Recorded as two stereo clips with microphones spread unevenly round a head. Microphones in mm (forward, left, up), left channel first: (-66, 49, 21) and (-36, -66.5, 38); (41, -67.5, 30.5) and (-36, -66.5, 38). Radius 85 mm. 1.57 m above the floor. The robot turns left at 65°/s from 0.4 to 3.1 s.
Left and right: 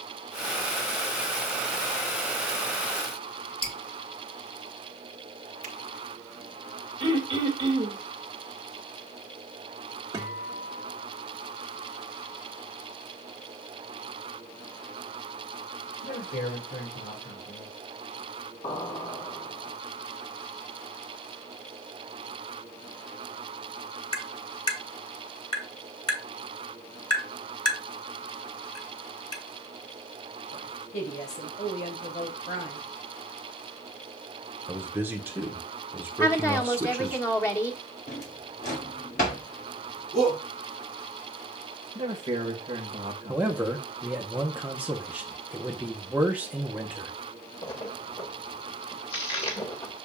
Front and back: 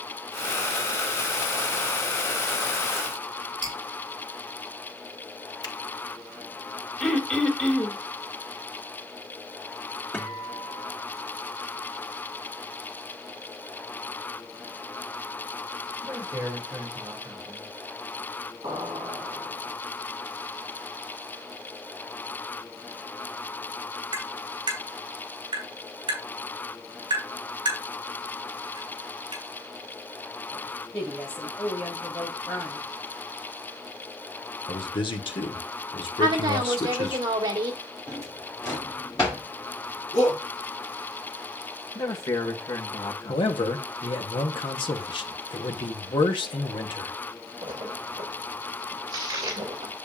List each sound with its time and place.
3.6 s dripping: 145° left, 4 m
5.6 s a finger snap: 30° right, 1.5 m
7.0 s throat clearing: 70° right, 1.7 m
10.1 s a guitar: 65° right, 1.3 m
16.0 s a man speaking: 110° left, 2.5 m
18.6 s an explosion: 135° left, 3.5 m
24.1 s tapping: 155° left, 3 m
30.5 s a woman speaking: 70° left, 1.7 m
34.7 s a man speaking: straight ahead, 1.1 m
36.2 s a woman speaking: 170° left, 1.7 m
38.1 s a drawer: 65° left, 2.5 m
40.1 s a shout: 35° left, 4 m
42.0 s a man speaking: 15° right, 1.9 m
43.3 s a man speaking: straight ahead, 0.9 m
47.6 s a splash: 145° left, 2 m